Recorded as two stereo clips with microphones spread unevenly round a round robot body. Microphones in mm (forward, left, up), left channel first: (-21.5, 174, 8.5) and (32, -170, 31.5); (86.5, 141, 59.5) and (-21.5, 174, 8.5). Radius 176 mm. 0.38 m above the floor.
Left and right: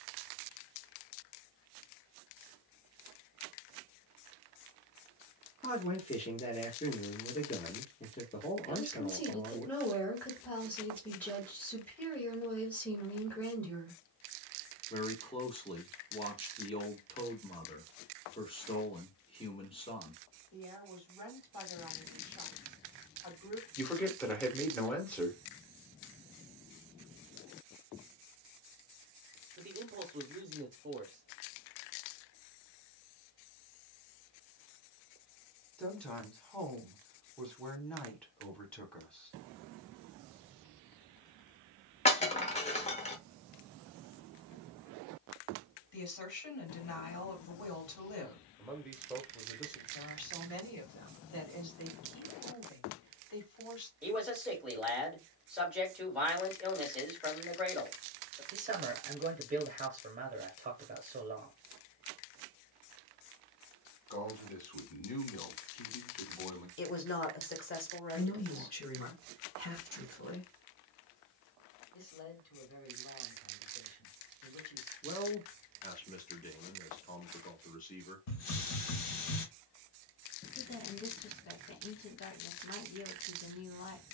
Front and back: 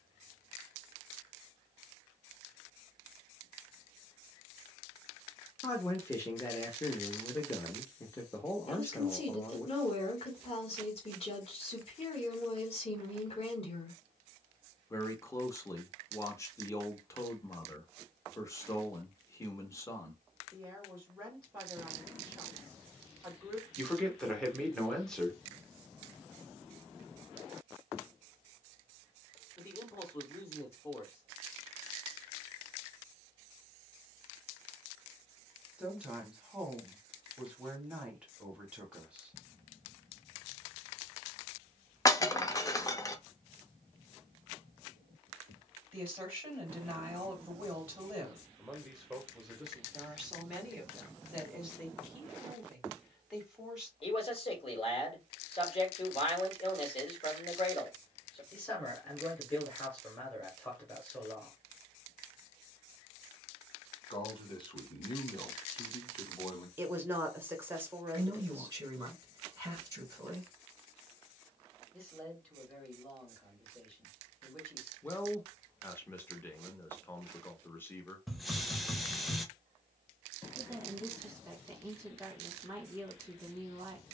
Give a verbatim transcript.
I went fishing that afternoon with a gun and took the whole It was arsenal conceded along that with nowhere could the Palisades be judged superior in the way of scenery and grandeur. Very closely watched the old toad mother, her stolen human son. The air was rent by their own shots. A group... You forget that I have made no answer. But the impulse was losing its force. Sometimes home was where night overtook us. The assertion and denial of the will to live. Among these folk was a dis- There are so many of them that as they keep moving, they force... He was a sickly lad, subject to violent illnesses from the cradle. This summer, I'm going to build a house for Mother I've talked about so long. Scald this with new milk, heated to the boiling. It was not a successful residence. I know you won't, she remarked, half truthfully. This led to a very long conversation, in which he... Well, asked Mister Damon as Tom took off the receiver. But that in this respect, the ancient darkness might yield to the new light.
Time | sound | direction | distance
5.6 | a man speaking | 75° left | 0.8 m
8.7 | a woman speaking | 20° left | 1.5 m
14.9 | a man speaking | 70° left | 0.8 m
20.5 | a woman speaking | 110° left | 1.9 m
23.8 | a man speaking | 165° left | 0.8 m
29.6 | a man speaking | 120° right | 0.8 m
35.8 | a woman speaking | straight behind | 1.0 m
42.0 | breaking glass | 60° left | 0.7 m
45.9 | a woman speaking | 115° left | 2 m
48.6 | a man speaking | 170° right | 0.9 m
49.9 | a woman speaking | 95° left | 1.9 m
54.0 | a man speaking | 10° left | 1.4 m
58.5 | a man speaking | 130° right | 0.9 m
64.1 | a man speaking | 40° left | 1.4 m
66.8 | a woman speaking | 130° left | 1.1 m
68.1 | a man speaking | 130° left | 2 m
71.9 | a man speaking | 80° left | 2 m
75.0 | a man speaking | 85° left | 0.8 m
78.3 | a hiss | 85° left | 0.8 m
80.5 | a woman speaking | 130° left | 1.6 m